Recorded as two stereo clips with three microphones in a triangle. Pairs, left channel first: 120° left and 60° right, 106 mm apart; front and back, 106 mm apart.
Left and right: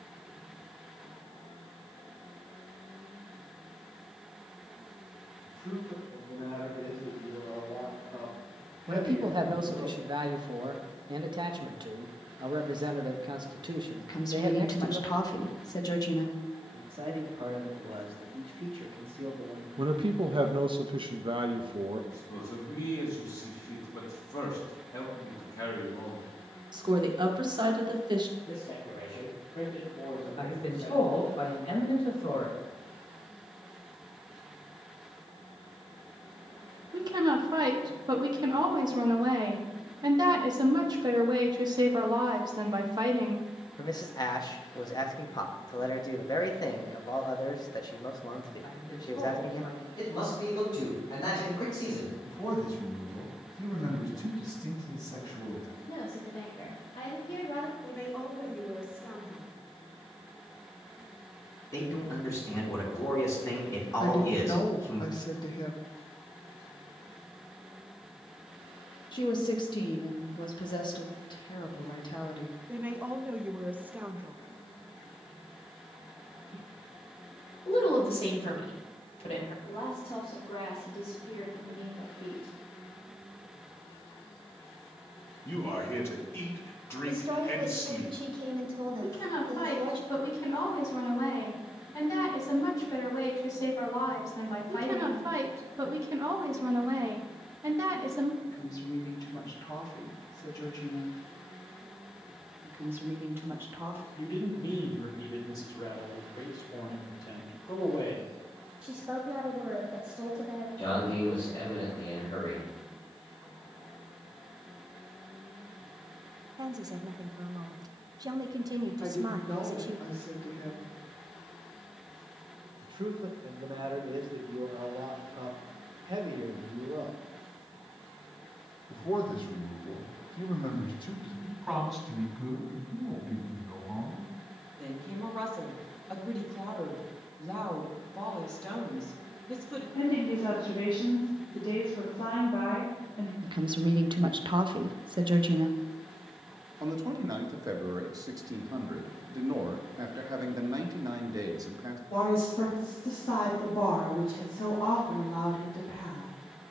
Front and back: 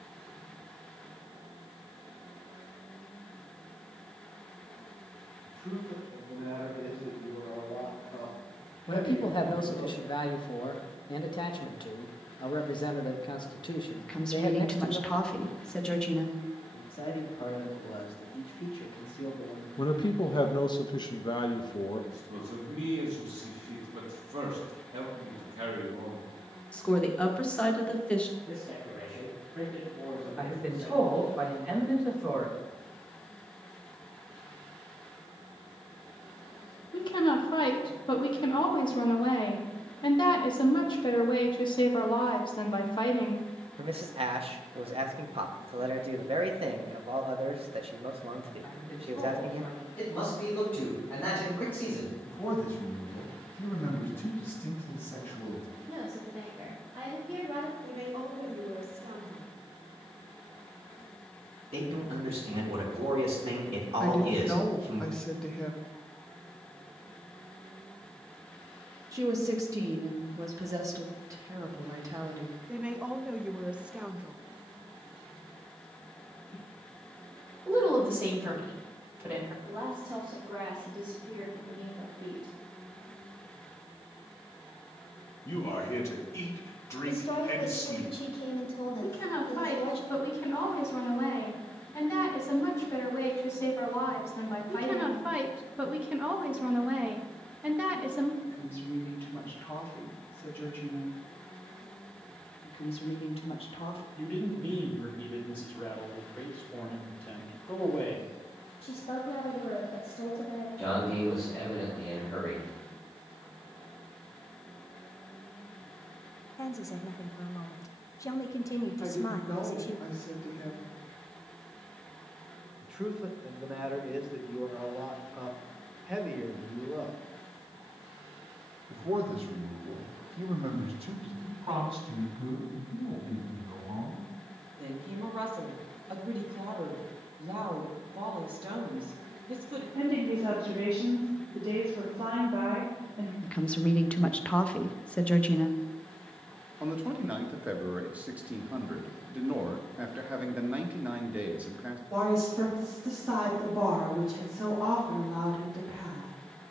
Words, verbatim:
Proof of the matter is that you are a lot of. What people have no sufficient value for and attachment to a representative constitution. Comes from eating too much coffee, said Georgina. The exciting part of it was that each feature concealed the one. When a people have no sufficient value for. Dispose of me as you see fit, but first help me to carry you on. Score the upper side of the fish. This declaration, printed for. I've been told by an eminent authority. We cannot fight, but we can always run away. And that is a much better way to save our lives than by fighting. For Missus Ashe, it was asking Pop to let her do the very thing of all others that she most longed to be. She was asking him. It must be looked to, and that in quick season. Before his removal, he remembered two distinctly sexual. No, said the banker. I appear rather convey all of you were astounded. They don't understand what a glorious thing it all is. No, hmm. I said to him. She was sixteen and was possessed of terrible vitality. They may all know you were a scoundrel. A little of the same for me, put in her. The last tufts of grass had disappeared beneath her feet. You are here to eat, drink, and sleep. She came and told us. We cannot fight, but we can always run away. And that is a much better way to save our lives than by fighting. We cannot fight, but we can always run away. And that is a... Comes from eating too much coffee, said Georgina. Comes from eating too much coffee. You didn't mean, repeated Missus Rattle with great scorn and contempt. Go away. She spoke not a word, but stole to bed. John Dee was evidently in a hurry. Francis had nothing for a moment. She only continued to I smile as she... I said to him. The truth of the matter is that you are a lot uh, heavier than you look. Before this removal, he remembers two. You promised to be good. You won't leave me go home. Then came a rustling, a goody clattered, loud, falling stones. This could. Pending these observations, the days were flying by, and it comes from eating too much coffee, said Georgina. On the twenty-ninth of February, sixteen hundred, Denora, after having been ninety-nine days of past. Wise Francis beside the bar which had so often allowed him to pass.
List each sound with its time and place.
5.5 s a man speaking: 85° left, 3.5 m; by 9.9 s 5° left, 1.5 m
8.9 s a man speaking: 25° right, 0.8 m
14.0 s a woman speaking: 80° left, 0.9 m
16.7 s a man speaking: 25° right, 1.6 m
19.8 s a man speaking: 35° right, 0.5 m
22.1 s a man speaking: 160° left, 1.5 m
26.7 s a woman speaking: 75° right, 1.0 m
28.5 s a man speaking: 95° left, 2.5 m
30.4 s a man speaking: 100° left, 2 m
36.9 s a woman speaking: 25° right, 1.0 m
43.8 s a man speaking: 165° left, 0.8 m
48.6 s a man speaking: 70° left, 2 m
50.0 s a man speaking: 75° left, 3.5 m
52.2 s a man speaking: 75° left, 3.5 m
55.9 s a woman speaking: 110° left, 1.3 m
57.8 s a woman speaking: 170° right, 1.7 m
61.7 s a man speaking: 175° left, 1.8 m
64.0 s a woman speaking: 85° left, 0.8 m
69.1 s a woman speaking: 135° left, 1.1 m
72.7 s a woman speaking: 115° right, 0.6 m
76.5 s a woman speaking: 110° left, 3 m
79.6 s a woman speaking: 125° left, 3.5 m
85.5 s a man speaking: 60° left, 1.5 m
87.1 s a woman speaking: 20° right, 1.8 m
89.0 s a woman speaking: 65° left, 3 m
94.7 s a woman speaking: 110° right, 0.6 m
98.4 s a woman speaking: 70° left, 2 m
102.6 s a woman speaking: 10° left, 1.3 m
104.2 s a man speaking: 75° left, 3 m
108.8 s a woman speaking: 20° left, 1.3 m
110.8 s a man speaking: 85° left, 3 m
116.6 s a woman speaking: 40° right, 0.5 m
119.0 s a woman speaking: 75° left, 2.5 m
122.8 s a man speaking: 100° right, 0.9 m
128.9 s a man speaking: 160° left, 1.2 m
131.4 s a man speaking: 145° right, 2 m
134.8 s a woman speaking: 160° right, 1.2 m
139.9 s a woman speaking: 140° left, 2 m
143.4 s a woman speaking: 75° right, 0.5 m
146.8 s a man speaking: 105° right, 0.8 m
152.1 s a woman speaking: 100° left, 2 m